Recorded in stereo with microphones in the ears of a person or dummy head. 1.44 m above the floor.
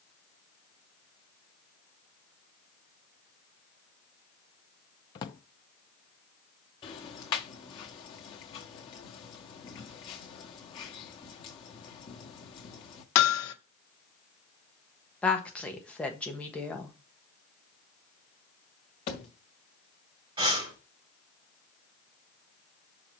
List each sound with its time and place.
5.2 s a drawer: 25° left (ahead or behind), 0.6 m
6.8 s ticking: 30° left (ahead or behind), 1.0 m
13.2 s hammering: 70° left (ahead or behind), 1.3 m
15.2 s a woman speaking: 10° left (ahead or behind), 1.3 m
19.1 s a thud: 35° left (ahead or behind), 1.3 m
20.4 s breathing: 25° right (ahead or behind), 2.5 m